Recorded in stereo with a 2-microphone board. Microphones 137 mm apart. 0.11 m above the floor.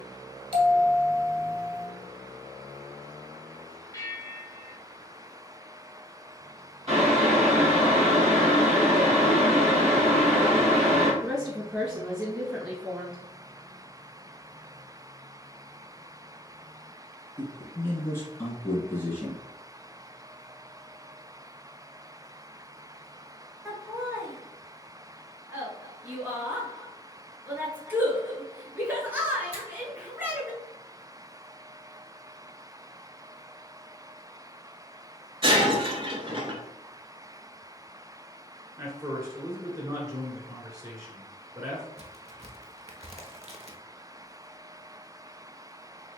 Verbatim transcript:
The rest of her person was indifferently formed. In the most awkward position. A boy. Oh, you are? Well, that's good, because I'm incredible. At first, Elizabeth did not join the conversation, but after...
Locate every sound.
0.5 s a bell: 35° right (ahead or behind), 1.2 m
3.9 s a bell: 20° left (ahead or behind), 0.7 m
6.9 s boiling: 45° right (ahead or behind), 1.5 m
11.2 s a woman speaking: 5° right (ahead or behind), 1.1 m
17.4 s a man speaking: 15° left (ahead or behind), 1.7 m
23.6 s laughter: 10° right (ahead or behind), 1.5 m
29.5 s a finger snap: 45° right (ahead or behind), 1.2 m
35.4 s breaking glass: 35° right (ahead or behind), 0.7 m
38.8 s a man speaking: 25° right (ahead or behind), 1.5 m
42.0 s a crack: 45° right (ahead or behind), 0.6 m